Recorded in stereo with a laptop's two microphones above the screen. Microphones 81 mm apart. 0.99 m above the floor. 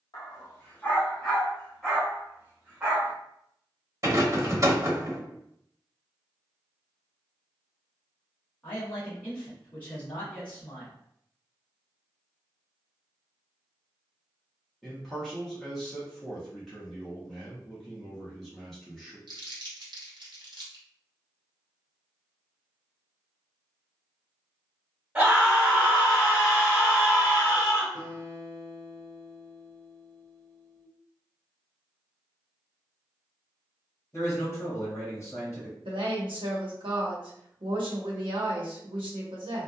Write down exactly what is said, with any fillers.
I am like an infant which has not yet smiled. In parcels as set forth, returned the old man, looking over his master's shoulder. They serve as gods, watching with the eyes which they possess.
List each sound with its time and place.
0.1 s a dog barking: 45° left (ahead or behind), 0.8 m; by 3.1 s 20° right (ahead or behind), 1.7 m
4.0 s a rattle: 40° right (ahead or behind), 0.9 m
8.6 s a man speaking: 20° left (ahead or behind), 1.1 m
14.8 s a man speaking: 5° left (ahead or behind), 0.9 m
19.3 s crumpling: 60° right (ahead or behind), 0.8 m
25.1 s a scream: 15° right (ahead or behind), 1.9 m
27.9 s a guitar: 35° right (ahead or behind), 0.7 m
34.1 s a man speaking: 40° left (ahead or behind), 1.8 m
35.9 s a woman speaking: 80° right, 1.0 m